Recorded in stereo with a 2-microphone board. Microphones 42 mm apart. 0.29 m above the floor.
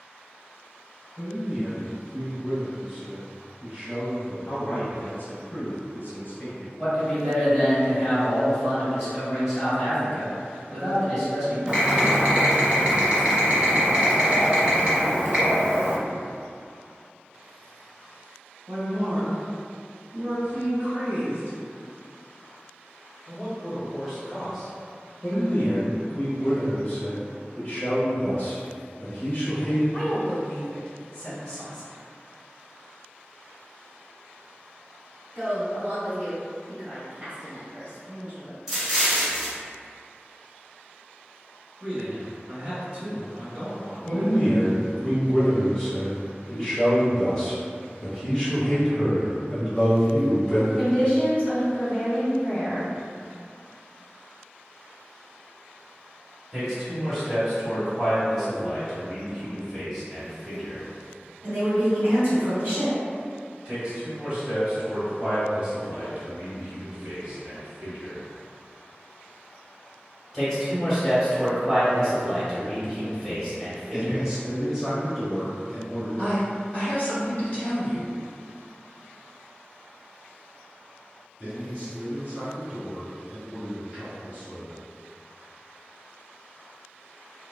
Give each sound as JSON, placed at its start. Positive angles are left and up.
{"t": 1.2, "sound": "a man speaking", "side_deg": -25, "distance_m": 1.3}
{"t": 4.5, "sound": "a man speaking", "side_deg": 50, "distance_m": 1.5}
{"t": 6.8, "sound": "a man speaking", "side_deg": -5, "distance_m": 1.8}
{"t": 11.7, "sound": "typing on a keyboard", "side_deg": -25, "distance_m": 1.0}
{"t": 18.7, "sound": "a woman speaking", "side_deg": -45, "distance_m": 1.4}
{"t": 23.3, "sound": "a man speaking", "side_deg": -10, "distance_m": 1.1}
{"t": 25.2, "sound": "a man speaking", "side_deg": 20, "distance_m": 1.0}
{"t": 29.9, "sound": "a woman speaking", "side_deg": 15, "distance_m": 0.9}
{"t": 35.4, "sound": "a woman speaking", "side_deg": -30, "distance_m": 1.7}
{"t": 38.7, "sound": "an explosion", "side_deg": -10, "distance_m": 1.1}
{"t": 41.8, "sound": "a man speaking", "side_deg": -25, "distance_m": 0.9}
{"t": 44.0, "sound": "a man speaking", "side_deg": 15, "distance_m": 1.2}
{"t": 50.8, "sound": "a woman speaking", "side_deg": 20, "distance_m": 1.0}
{"t": 56.5, "sound": "a man speaking", "side_deg": 5, "distance_m": 1.9}
{"t": 61.4, "sound": "a woman speaking", "side_deg": -45, "distance_m": 1.6}
{"t": 63.6, "sound": "a man speaking", "side_deg": -25, "distance_m": 1.1}
{"t": 70.3, "sound": "a man speaking", "side_deg": -10, "distance_m": 0.9}
{"t": 73.9, "sound": "a man speaking", "side_deg": -15, "distance_m": 1.0}
{"t": 76.2, "sound": "a woman speaking", "side_deg": 40, "distance_m": 1.7}
{"t": 81.4, "sound": "a man speaking", "side_deg": -30, "distance_m": 1.7}